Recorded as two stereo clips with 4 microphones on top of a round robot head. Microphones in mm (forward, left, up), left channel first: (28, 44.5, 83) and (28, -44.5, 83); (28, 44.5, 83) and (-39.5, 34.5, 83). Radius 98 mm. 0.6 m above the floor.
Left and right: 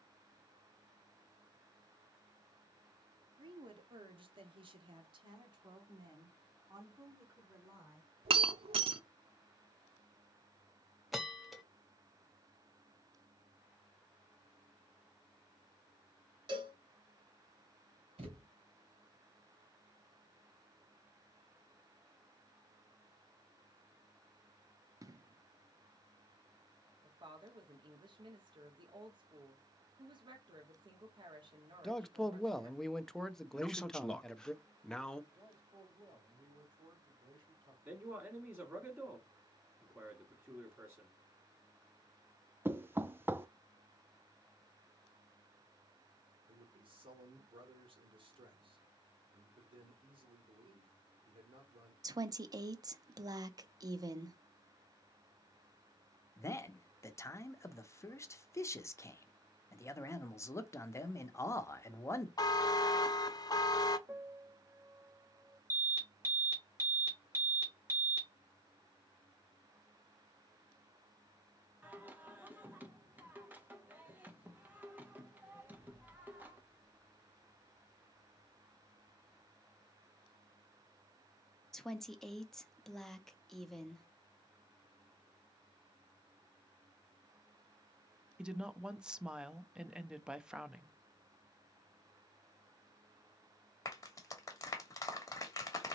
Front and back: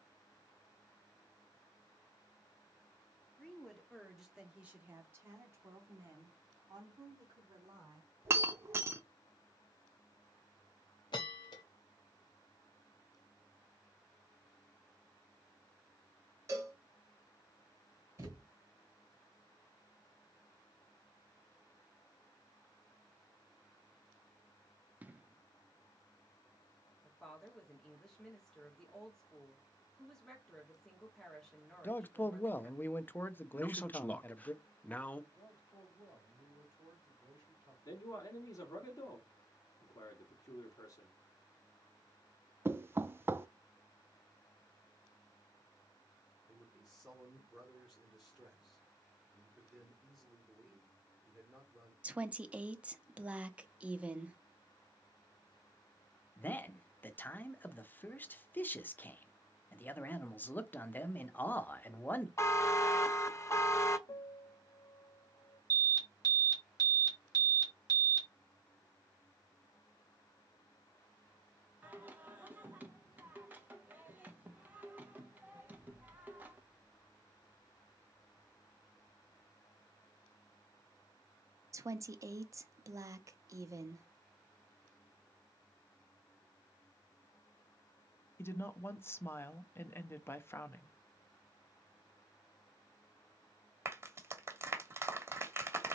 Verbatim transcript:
Greenwood urged that he should have ten or twelve men on whom he could rely. The father was an English minister of the old school, who was rector of a single parish in Norwich. Dogs pulled well, and we went towards the glacier tongue. No such luck. At a bri- now. Dogs pulled well, and we went towards the glacier tongue. Then you are enemies of rugged dog? Inquired the peculiar person. They would be sullen brothers in distress. You could then easily believe you had not run. Twenty-eight black even. Then the time of the first fishes came, and the other animals looked on them in awe and wonder. Twenty-eight black even. He did not once smile and ended by frowning.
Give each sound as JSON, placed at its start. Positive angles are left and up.
{"t": 3.4, "sound": "a woman speaking", "azimuth_deg": -65, "distance_m": 1.3}
{"t": 8.2, "sound": "breaking glass", "azimuth_deg": -110, "distance_m": 0.5}
{"t": 11.1, "sound": "a bell", "azimuth_deg": 0, "distance_m": 0.6}
{"t": 16.5, "sound": "a cowbell", "azimuth_deg": -120, "distance_m": 1.7}
{"t": 18.2, "sound": "a thud", "azimuth_deg": -115, "distance_m": 3.0}
{"t": 25.0, "sound": "an explosion", "azimuth_deg": -115, "distance_m": 0.7}
{"t": 27.0, "sound": "a woman speaking", "azimuth_deg": -75, "distance_m": 1.2}
{"t": 31.8, "sound": "a man speaking", "azimuth_deg": 10, "distance_m": 0.6}
{"t": 33.5, "sound": "a man speaking", "azimuth_deg": 20, "distance_m": 0.6}
{"t": 35.3, "sound": "a man speaking", "azimuth_deg": -120, "distance_m": 3.0}
{"t": 37.9, "sound": "a man speaking", "azimuth_deg": -15, "distance_m": 1.7}
{"t": 42.6, "sound": "knocking", "azimuth_deg": -140, "distance_m": 0.5}
{"t": 46.5, "sound": "a man speaking", "azimuth_deg": -95, "distance_m": 1.9}
{"t": 52.0, "sound": "a woman speaking", "azimuth_deg": -105, "distance_m": 0.7}
{"t": 56.4, "sound": "a man speaking", "azimuth_deg": 55, "distance_m": 0.9}
{"t": 62.4, "sound": "a buzzer", "azimuth_deg": 50, "distance_m": 0.9}
{"t": 64.1, "sound": "a piano", "azimuth_deg": -25, "distance_m": 0.6}
{"t": 65.7, "sound": "an alarm", "azimuth_deg": -145, "distance_m": 1.9}
{"t": 71.8, "sound": "singing", "azimuth_deg": -140, "distance_m": 1.2}
{"t": 75.6, "sound": "an explosion", "azimuth_deg": -130, "distance_m": 2.5}
{"t": 81.7, "sound": "a woman speaking", "azimuth_deg": 175, "distance_m": 0.8}
{"t": 88.4, "sound": "a woman speaking", "azimuth_deg": -15, "distance_m": 0.6}
{"t": 93.8, "sound": "a clap", "azimuth_deg": 140, "distance_m": 1.1}